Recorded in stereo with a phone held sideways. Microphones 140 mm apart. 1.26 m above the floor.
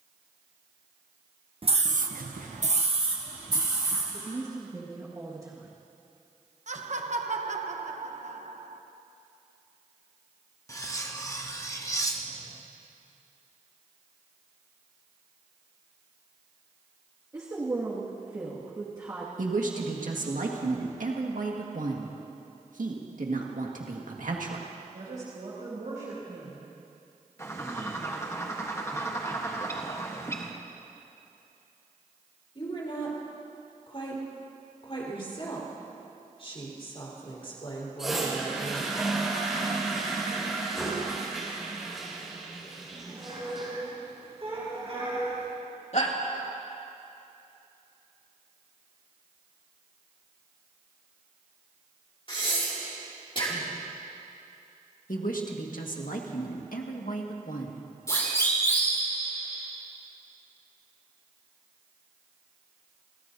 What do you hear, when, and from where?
1.6 s a scream: 40° right (ahead or behind), 1.2 m; by 4.0 s 25° right (ahead or behind), 3 m
4.1 s a woman speaking: 25° right (ahead or behind), 1.7 m
6.7 s laughter: 60° right (ahead or behind), 1.1 m
10.7 s cutlery clinking: 25° left (ahead or behind), 1.0 m
17.3 s a woman speaking: 25° right (ahead or behind), 2 m
19.4 s a woman speaking: 70° right (ahead or behind), 1.8 m
24.9 s a woman speaking: 80° right, 3.5 m
27.4 s a bird: 20° left (ahead or behind), 1.2 m
32.5 s a woman speaking: 40° left (ahead or behind), 4 m
38.0 s a toilet flushing: 5° right (ahead or behind), 5.5 m
42.9 s a squeak: 50° right (ahead or behind), 5 m
45.9 s a shout: 55° left (ahead or behind), 2 m
52.3 s breathing: 35° left (ahead or behind), 2.5 m
55.1 s a woman speaking: 80° left, 1.7 m
58.1 s a siren: 20° left (ahead or behind), 6 m